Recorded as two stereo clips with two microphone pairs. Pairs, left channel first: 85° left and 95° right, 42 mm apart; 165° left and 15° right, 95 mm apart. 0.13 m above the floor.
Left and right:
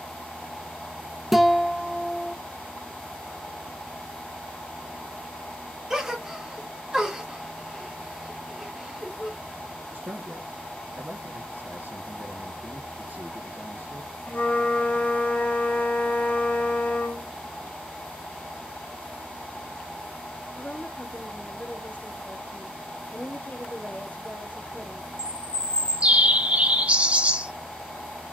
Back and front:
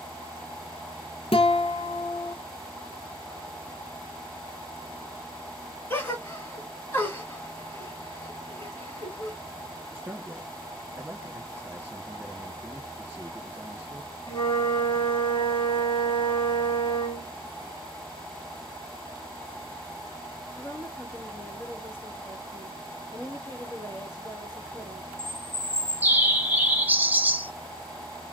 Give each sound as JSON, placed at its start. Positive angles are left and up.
{"t": 1.3, "sound": "a guitar", "azimuth_deg": 175, "distance_m": 0.6}
{"t": 5.9, "sound": "a gasp", "azimuth_deg": -155, "distance_m": 1.7}
{"t": 9.9, "sound": "a man speaking", "azimuth_deg": -80, "distance_m": 3.0}
{"t": 14.3, "sound": "a flute", "azimuth_deg": 135, "distance_m": 1.4}
{"t": 20.6, "sound": "a woman speaking", "azimuth_deg": 110, "distance_m": 2.0}
{"t": 25.2, "sound": "a bird", "azimuth_deg": -70, "distance_m": 0.9}